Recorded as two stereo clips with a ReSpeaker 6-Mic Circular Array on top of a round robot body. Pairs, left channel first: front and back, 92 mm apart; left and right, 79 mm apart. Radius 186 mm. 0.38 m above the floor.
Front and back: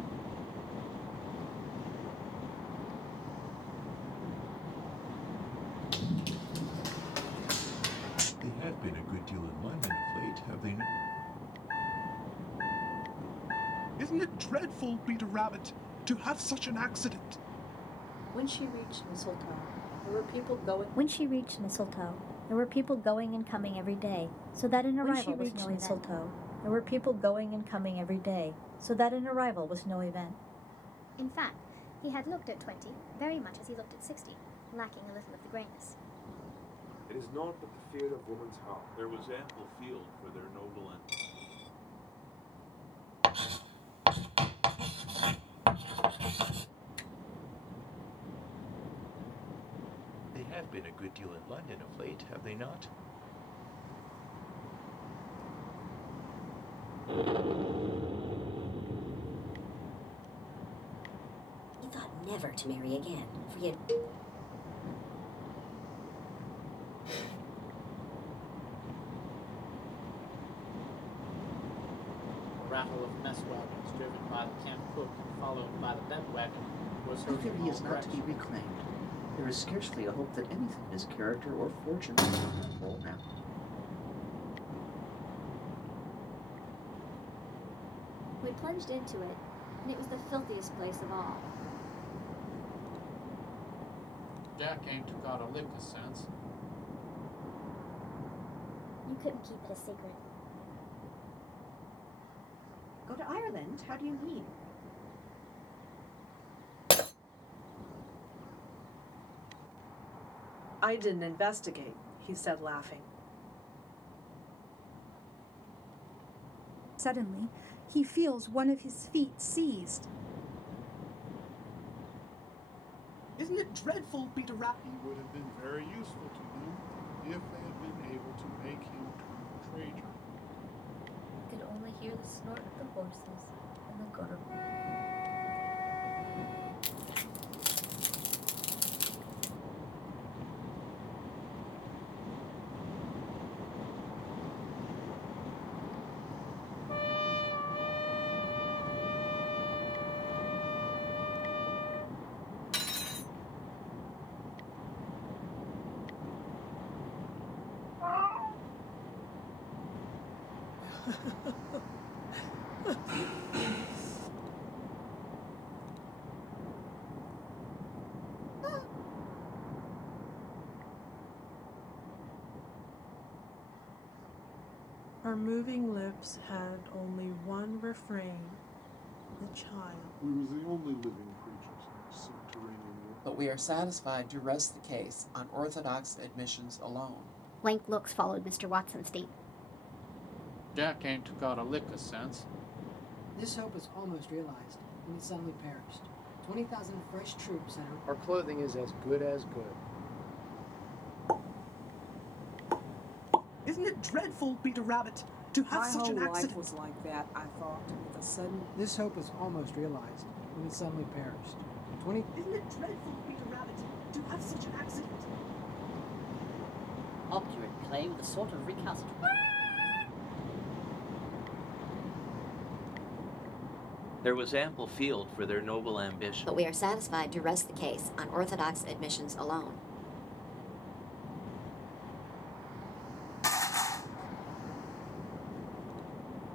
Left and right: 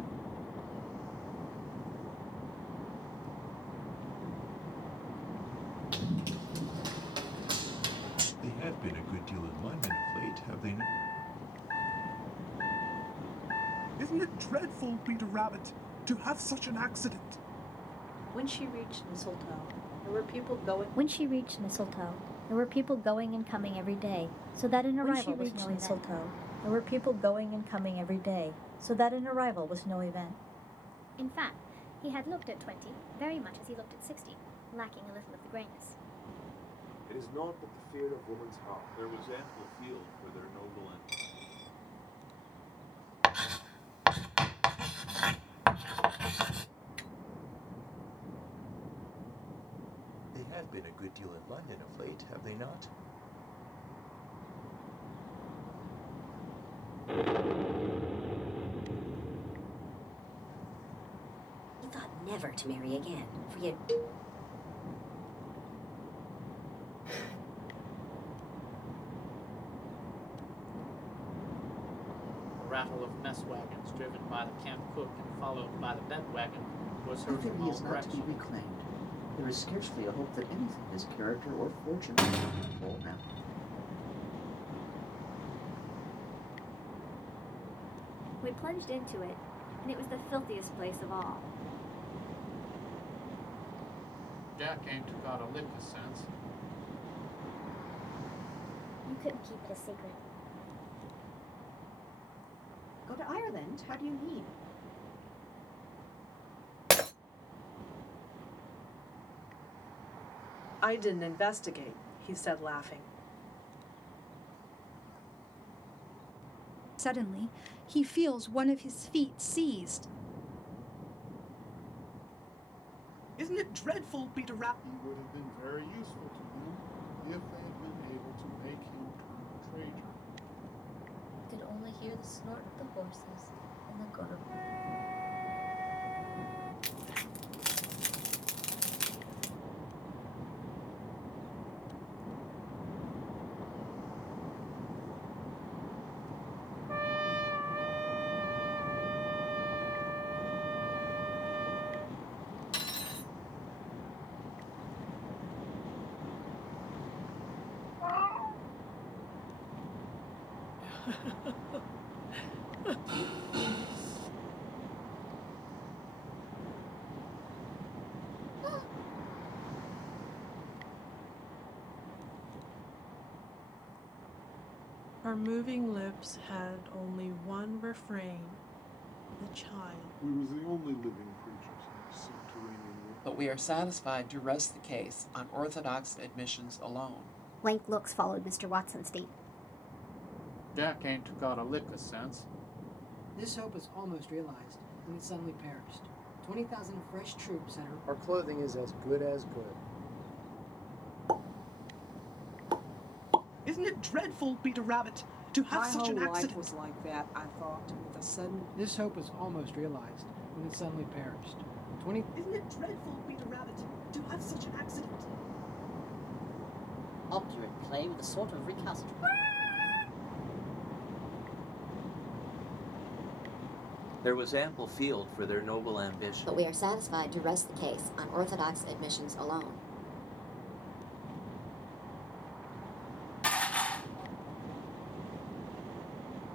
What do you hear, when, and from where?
5.9 s running footsteps: 15° right, 0.9 m; by 8.3 s 90° right, 1.4 m
8.4 s a man speaking: 135° left, 2 m
9.8 s a chime: 50° left, 0.9 m
14.0 s a man speaking: 105° right, 0.8 m
18.3 s a woman speaking: 15° left, 1.6 m
21.0 s a woman speaking: 40° right, 0.9 m
25.0 s a woman speaking: 130° right, 1.1 m
31.2 s a woman speaking: 40° right, 1.1 m
37.1 s a man speaking: 65° left, 1.5 m
39.0 s a man speaking: 90° left, 1.9 m
41.1 s a dropped coin: straight ahead, 1.4 m
43.2 s writing: 175° right, 0.9 m
47.0 s a camera shutter: 20° right, 2.5 m
50.3 s a man speaking: 110° right, 1.2 m
57.1 s an explosion: straight behind, 0.8 m
61.8 s a woman speaking: 15° right, 1.8 m
63.9 s a cowbell: 40° left, 1.2 m
67.0 s breathing: 15° left, 0.9 m
72.6 s a man speaking: 5° right, 2.0 m
77.3 s a man speaking: 90° left, 1.8 m
82.2 s a door slam: 15° left, 1.2 m
88.4 s a woman speaking: 150° left, 1.2 m
94.6 s a man speaking: 20° right, 2.5 m
99.1 s a woman speaking: 10° left, 1.0 m
103.1 s a woman speaking: 115° left, 1.6 m
106.9 s breaking glass: straight ahead, 1.5 m
110.8 s a woman speaking: 130° left, 1.5 m
117.0 s a woman speaking: 175° right, 0.9 m
123.4 s a man speaking: 10° right, 1.1 m
124.8 s a man speaking: 95° left, 1.6 m
131.4 s a woman speaking: 110° left, 2 m
134.5 s a flute: 20° right, 2 m
136.8 s a crack: 5° left, 1.0 m
146.9 s a trumpet: 25° right, 0.5 m
152.7 s cutlery clinking: 90° left, 2 m
158.0 s a cat meowing: 115° left, 1.1 m
160.8 s a giggle: 25° left, 0.6 m
163.1 s throat clearing: 115° right, 0.9 m
168.6 s a squeak: 60° right, 1.0 m
175.2 s a woman speaking: 15° right, 1.2 m
180.2 s a man speaking: 135° left, 1.2 m
183.2 s a woman speaking: 160° left, 1.5 m
187.6 s a woman speaking: 65° left, 0.9 m
190.8 s a man speaking: 95° left, 1.1 m
193.4 s a man speaking: 20° right, 1.8 m
198.1 s a man speaking: 110° right, 1.1 m
201.3 s a pop: 120° right, 0.7 m
203.7 s a man speaking: 25° right, 1.1 m
205.7 s a woman speaking: 150° right, 1.0 m
208.8 s a man speaking: 30° right, 0.9 m
212.3 s a man speaking: 130° left, 1.8 m
217.3 s a man speaking: 115° left, 1.8 m
219.2 s singing: 40° left, 0.9 m
224.2 s a man speaking: 75° left, 1.1 m
226.5 s a woman speaking: 85° right, 1.3 m
233.4 s dishes clattering: 25° left, 0.5 m